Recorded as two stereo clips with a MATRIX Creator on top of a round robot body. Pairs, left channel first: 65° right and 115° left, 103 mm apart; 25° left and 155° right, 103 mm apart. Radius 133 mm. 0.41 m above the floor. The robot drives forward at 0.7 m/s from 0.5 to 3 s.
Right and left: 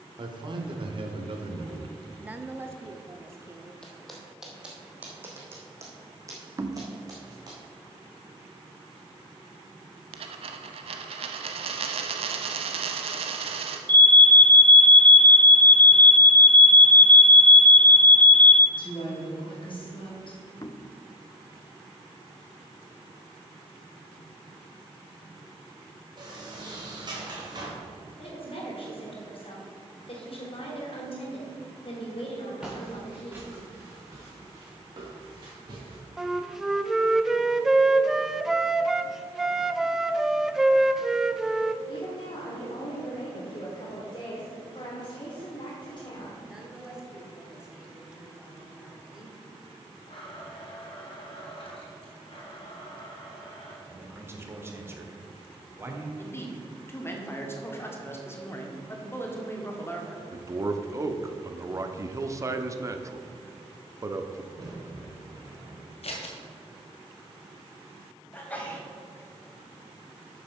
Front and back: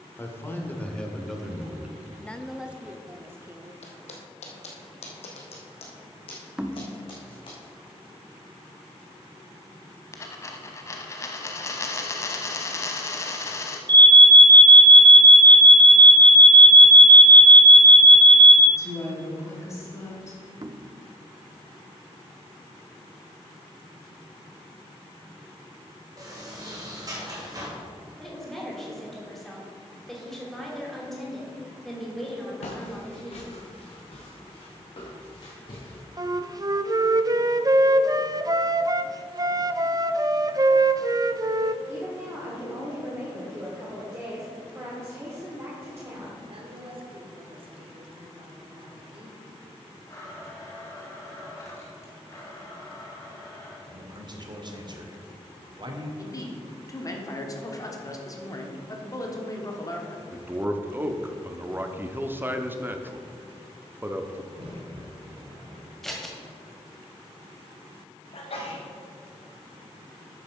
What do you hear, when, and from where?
0.2 s a man speaking: 85° left, 1.5 m; by 2.1 s 130° left, 1.8 m
2.2 s a woman speaking: 60° left, 0.8 m; by 3.7 s 155° left, 0.9 m
3.8 s footsteps: 15° left, 1.3 m; by 7.6 s 60° left, 3 m
6.6 s knocking: 130° left, 0.9 m
10.1 s a dropped coin: 85° left, 0.7 m
13.9 s an alarm: 130° right, 1.0 m
18.8 s a woman speaking: 35° right, 3 m
20.6 s knocking: 115° right, 0.6 m
26.2 s a sliding door: 150° left, 2.5 m
28.2 s a woman speaking: 65° right, 3 m
32.6 s footsteps: 30° left, 1.8 m; by 36.0 s 70° left, 3.5 m
36.2 s a flute: 165° right, 0.6 m
41.9 s a woman speaking: 95° right, 1.6 m
46.4 s a woman speaking: 165° right, 2 m
50.1 s a blender: 35° right, 2.5 m
53.9 s a man speaking: 175° left, 1.7 m
56.2 s a man speaking: 15° right, 1.7 m
60.3 s a man speaking: 145° left, 0.9 m
64.5 s a crack: 170° left, 2 m
66.0 s scissors: 65° right, 1.8 m
68.3 s a sneeze: 5° left, 2.5 m